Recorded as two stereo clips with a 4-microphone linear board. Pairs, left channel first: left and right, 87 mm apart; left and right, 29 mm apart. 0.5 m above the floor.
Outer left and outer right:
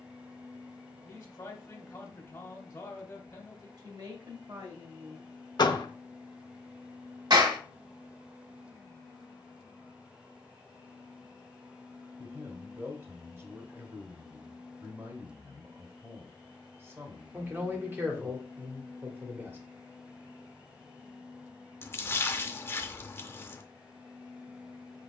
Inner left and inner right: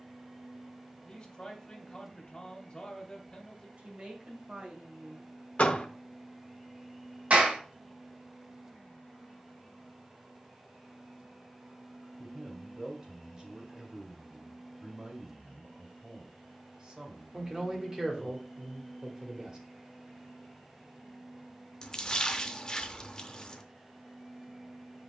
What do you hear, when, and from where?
1.1 s a man speaking: 35° left (ahead or behind), 1.8 m
3.8 s a woman speaking: 50° right (ahead or behind), 2.0 m
5.6 s a door slam: 55° left (ahead or behind), 0.6 m
7.3 s a clap: 60° right (ahead or behind), 2.5 m
12.2 s a man speaking: 30° right (ahead or behind), 1.4 m
17.3 s a man speaking: 25° right (ahead or behind), 1.4 m
21.8 s a splash: 30° left (ahead or behind), 0.6 m